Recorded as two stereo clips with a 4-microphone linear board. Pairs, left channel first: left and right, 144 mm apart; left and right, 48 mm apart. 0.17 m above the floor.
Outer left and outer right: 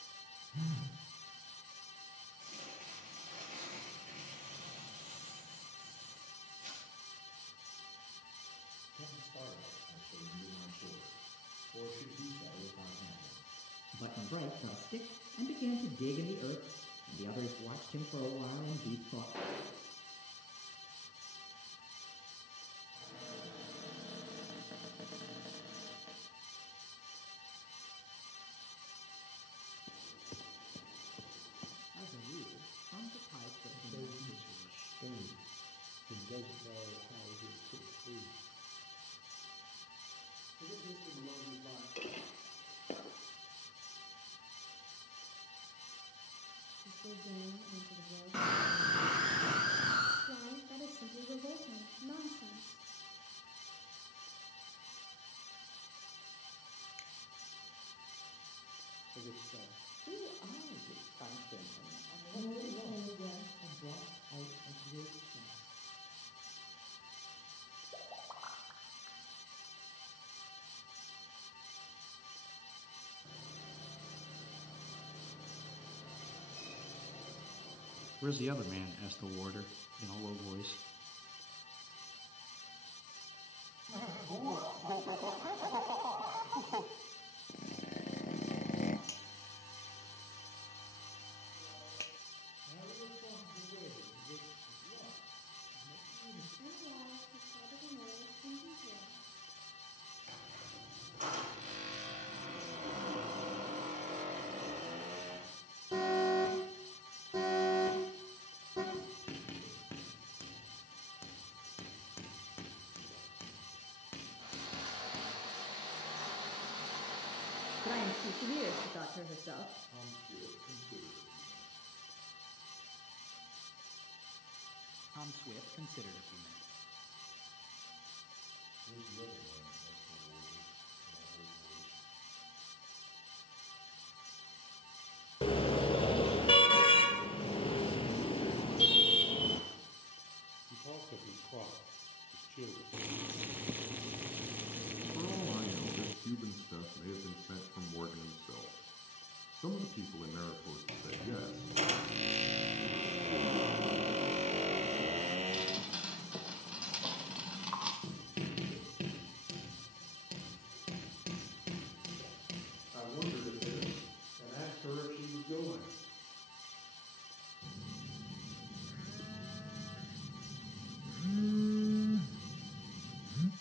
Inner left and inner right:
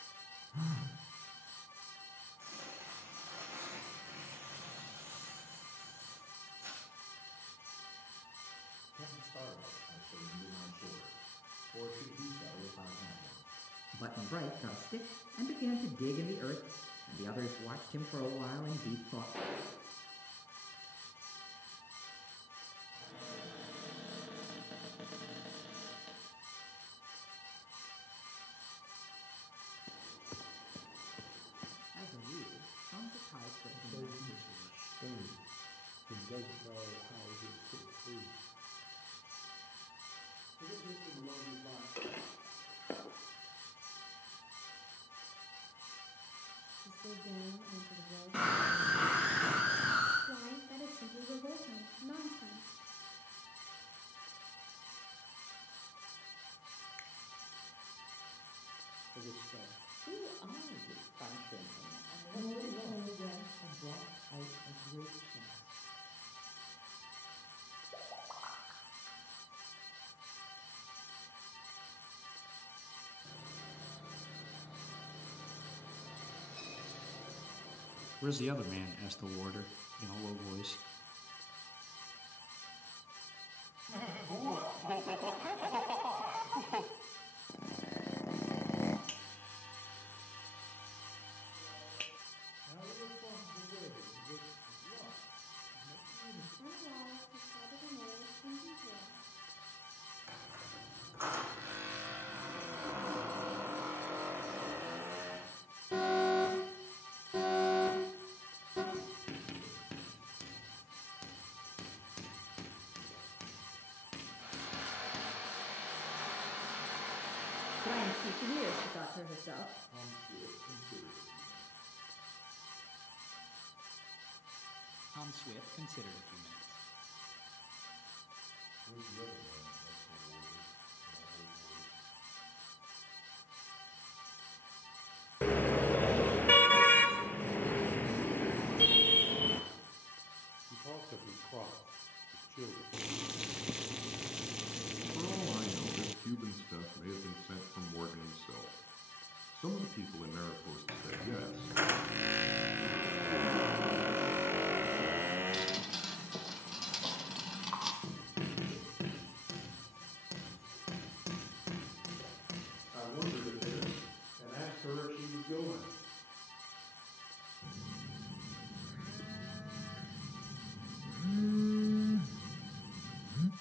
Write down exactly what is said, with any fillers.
Captain Scarlet has chosen you on shore. For Chiquita is our captain. Button Bright got a stick and began to dig in the earth, and the others watched him for a while in deep thought. As a rule, some of the types that have been masters were stern. He doesn't know how he could free. Forget this in the love reply. He slid down onto the wall. Why, that is simply revolting. Nonsense. Is it so? Who are you, countrymen? And what do you want? Only when I brought out a great chance. Where's the other man? Asked the warder in a low voice. Trying to be severe, she thought to herself. I'm Swift, consider it. Tom Swift considered a few minutes. Where's the other man? Asked the warder in a low voice. He talks of his clock, his children. For all I know, this Cuban stuff may have been sent from Morgan himself. Some of the people in Mariposa said yes. I wondered at this and asked her if she was going.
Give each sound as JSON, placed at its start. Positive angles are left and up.
{"t": 0.5, "sound": "a phone buzzing", "side_deg": -85, "distance_m": 3.0}
{"t": 2.4, "sound": "tearing paper", "side_deg": -60, "distance_m": 9.0}
{"t": 8.9, "sound": "a man speaking", "side_deg": 75, "distance_m": 7.0}
{"t": 13.9, "sound": "a man speaking", "side_deg": 50, "distance_m": 2.0}
{"t": 19.3, "sound": "a gunshot", "side_deg": -5, "distance_m": 7.5}
{"t": 22.9, "sound": "a cupboard door", "side_deg": -20, "distance_m": 7.0}
{"t": 29.9, "sound": "footsteps", "side_deg": 80, "distance_m": 1.5}
{"t": 31.9, "sound": "a man speaking", "side_deg": 30, "distance_m": 2.0}
{"t": 33.7, "sound": "a man speaking", "side_deg": -55, "distance_m": 4.0}
{"t": 40.6, "sound": "a man speaking", "side_deg": -20, "distance_m": 8.0}
{"t": 42.0, "sound": "dishes clattering", "side_deg": 55, "distance_m": 2.5}
{"t": 46.8, "sound": "a woman speaking", "side_deg": -75, "distance_m": 4.5}
{"t": 48.3, "sound": "a scream", "side_deg": 5, "distance_m": 5.0}
{"t": 50.3, "sound": "a woman speaking", "side_deg": -25, "distance_m": 3.5}
{"t": 57.0, "sound": "a finger snap", "side_deg": 45, "distance_m": 1.7}
{"t": 59.1, "sound": "a man speaking", "side_deg": 30, "distance_m": 4.0}
{"t": 62.3, "sound": "a woman speaking", "side_deg": 30, "distance_m": 4.5}
{"t": 67.9, "sound": "a pop", "side_deg": -5, "distance_m": 6.0}
{"t": 73.2, "sound": "sawing", "side_deg": 20, "distance_m": 5.5}
{"t": 78.2, "sound": "a man speaking", "side_deg": -10, "distance_m": 1.6}
{"t": 83.9, "sound": "laughter", "side_deg": -25, "distance_m": 1.3}
{"t": 87.5, "sound": "a zipper", "side_deg": 70, "distance_m": 1.1}
{"t": 89.1, "sound": "a buzzer", "side_deg": 20, "distance_m": 1.0}
{"t": 92.7, "sound": "a man speaking", "side_deg": 70, "distance_m": 6.0}
{"t": 96.6, "sound": "a woman speaking", "side_deg": -65, "distance_m": 5.0}
{"t": 100.3, "sound": "a squeak", "side_deg": -55, "distance_m": 5.5}
{"t": 105.9, "sound": "an alarm", "side_deg": -25, "distance_m": 9.0}
{"t": 108.9, "sound": "writing", "side_deg": 15, "distance_m": 5.0}
{"t": 114.4, "sound": "sawing", "side_deg": -35, "distance_m": 8.0}
{"t": 117.8, "sound": "a woman speaking", "side_deg": 0, "distance_m": 2.5}
{"t": 119.9, "sound": "a man speaking", "side_deg": -10, "distance_m": 9.5}
{"t": 125.2, "sound": "a man speaking", "side_deg": -15, "distance_m": 1.2}
{"t": 128.9, "sound": "a man speaking", "side_deg": -55, "distance_m": 6.0}
{"t": 135.4, "sound": "a car horn", "side_deg": 35, "distance_m": 2.0}
{"t": 140.7, "sound": "a man speaking", "side_deg": 60, "distance_m": 3.5}
{"t": 142.9, "sound": "boiling", "side_deg": -15, "distance_m": 0.7}
{"t": 145.2, "sound": "a man speaking", "side_deg": 25, "distance_m": 1.7}
{"t": 150.9, "sound": "a squeak", "side_deg": -50, "distance_m": 1.9}
{"t": 155.5, "sound": "dripping", "side_deg": -10, "distance_m": 3.0}
{"t": 158.0, "sound": "writing", "side_deg": -80, "distance_m": 6.0}
{"t": 162.9, "sound": "a man speaking", "side_deg": 25, "distance_m": 9.5}
{"t": 167.6, "sound": "a phone buzzing", "side_deg": -15, "distance_m": 1.1}